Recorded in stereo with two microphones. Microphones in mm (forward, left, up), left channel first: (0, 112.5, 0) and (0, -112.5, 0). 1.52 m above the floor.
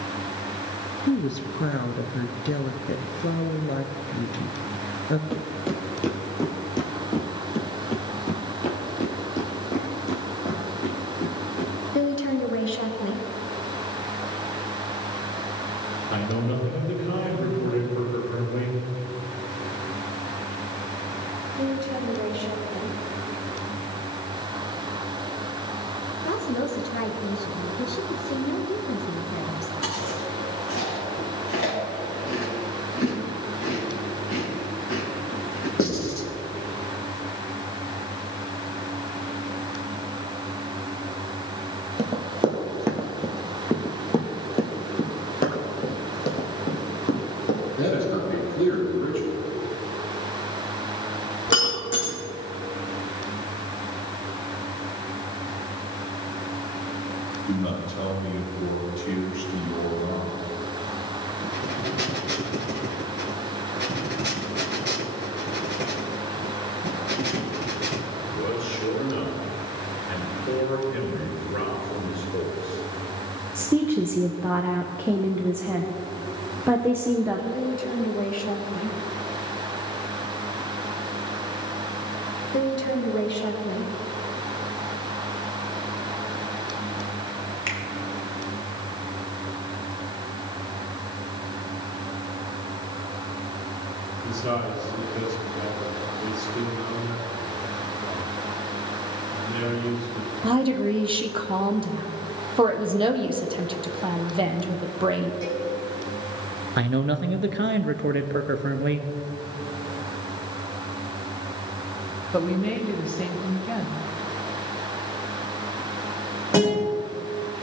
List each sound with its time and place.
1.1 s a woman speaking: 55° left (ahead or behind), 0.7 m
5.3 s footsteps: centre (ahead or behind), 2 m; by 11.7 s 30° left (ahead or behind), 4 m
11.9 s a woman speaking: 65° left (ahead or behind), 1.0 m
16.1 s a man speaking: 60° left (ahead or behind), 3.5 m
21.6 s a woman speaking: 55° right (ahead or behind), 2.5 m
26.2 s a woman speaking: 50° left (ahead or behind), 1.2 m
29.8 s chewing: 80° left, 3.5 m
35.8 s writing: 80° left, 1.5 m
42.0 s running footsteps: 30° right (ahead or behind), 1.7 m; by 48.8 s 65° left (ahead or behind), 4 m
47.8 s a man speaking: 65° left (ahead or behind), 4 m
51.5 s breaking glass: 60° left (ahead or behind), 3 m
57.5 s a man speaking: 65° left (ahead or behind), 4 m
61.4 s breathing: 50° right (ahead or behind), 1.2 m
68.2 s a man speaking: 60° left (ahead or behind), 4 m
73.5 s a woman speaking: 10° right (ahead or behind), 0.9 m
77.5 s a woman speaking: 40° left (ahead or behind), 1.6 m
82.5 s a woman speaking: 55° left (ahead or behind), 1.6 m
87.7 s a finger snap: 60° right (ahead or behind), 2.5 m
94.2 s a man speaking: 20° right (ahead or behind), 4.5 m
100.4 s a woman speaking: 25° right (ahead or behind), 0.9 m
105.4 s a cowbell: 15° left (ahead or behind), 3.5 m
106.8 s a man speaking: 55° right (ahead or behind), 0.7 m
112.3 s a woman speaking: 5° left (ahead or behind), 1.1 m
116.5 s a guitar: 10° right (ahead or behind), 4 m